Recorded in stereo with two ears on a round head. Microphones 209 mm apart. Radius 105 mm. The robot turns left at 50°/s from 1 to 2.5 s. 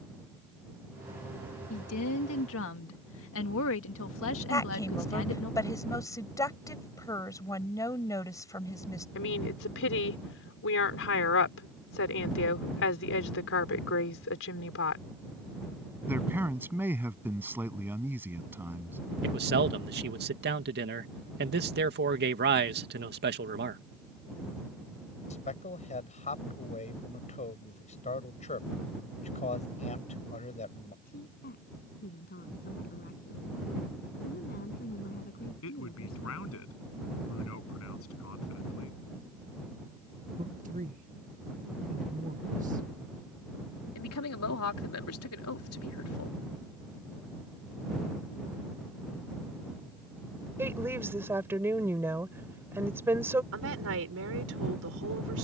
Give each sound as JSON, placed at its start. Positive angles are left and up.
{"t": 1.7, "sound": "a woman speaking", "azimuth_deg": 105}
{"t": 4.5, "sound": "a woman speaking", "side_deg": 15}
{"t": 9.2, "sound": "a woman speaking", "side_deg": 60}
{"t": 16.1, "sound": "a man speaking", "side_deg": -10}
{"t": 19.2, "sound": "a man speaking", "side_deg": -45}
{"t": 25.3, "sound": "a man speaking", "side_deg": 30}
{"t": 31.1, "sound": "a woman speaking", "side_deg": 40}
{"t": 35.6, "sound": "a man speaking", "side_deg": 70}
{"t": 40.4, "sound": "a man speaking", "side_deg": -35}
{"t": 44.0, "sound": "a woman speaking", "side_deg": 70}
{"t": 50.6, "sound": "a woman speaking", "side_deg": -10}
{"t": 53.5, "sound": "a woman speaking", "side_deg": -70}